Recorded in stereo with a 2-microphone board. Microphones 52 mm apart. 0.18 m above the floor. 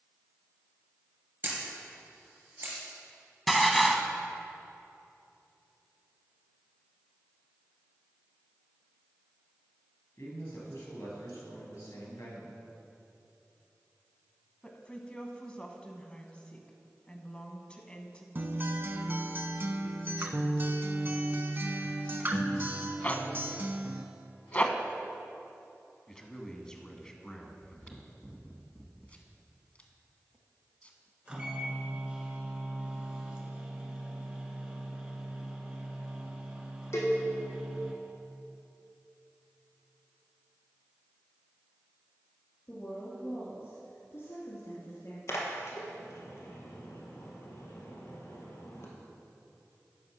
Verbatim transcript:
But Frithjof was often homesick and longed to enter. It really is reddish brown, isn't it? The world rolls, the circumstances vary.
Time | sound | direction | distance
1.4 | a camera shutter | 40° right (ahead or behind) | 2.5 m
3.5 | dishes clattering | centre (ahead or behind) | 0.7 m
10.2 | a man speaking | 65° left (ahead or behind) | 3.5 m
14.6 | a woman speaking | 20° left (ahead or behind) | 1.0 m
18.4 | a guitar | 40° right (ahead or behind) | 0.7 m
23.0 | a zipper | 30° left (ahead or behind) | 0.7 m
26.1 | a man speaking | 10° left (ahead or behind) | 1.1 m
27.6 | chewing | 25° left (ahead or behind) | 1.0 m
31.3 | a microwave | 20° right (ahead or behind) | 1.5 m
36.9 | a cowbell | 55° left (ahead or behind) | 2 m
42.7 | a woman speaking | 60° left (ahead or behind) | 2 m
45.3 | a splash | 60° left (ahead or behind) | 2 m